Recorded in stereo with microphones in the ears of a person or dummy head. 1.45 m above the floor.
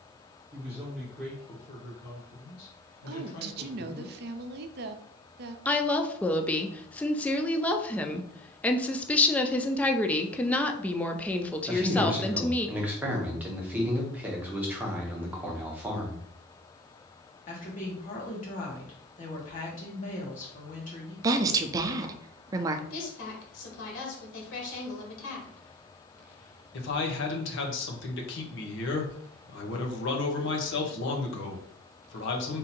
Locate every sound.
0.5 s a man speaking: 15° right (ahead or behind), 1.0 m; by 4.1 s 90° left, 2 m
3.1 s a woman speaking: 60° right (ahead or behind), 0.6 m
5.7 s a woman speaking: 5° left (ahead or behind), 0.5 m
11.7 s a man speaking: 5° right (ahead or behind), 1.1 m
17.5 s a woman speaking: 45° left (ahead or behind), 1.4 m
21.2 s a woman speaking: 25° right (ahead or behind), 0.6 m
22.9 s a woman speaking: 75° left (ahead or behind), 1.7 m
26.7 s a man speaking: 65° left (ahead or behind), 1.0 m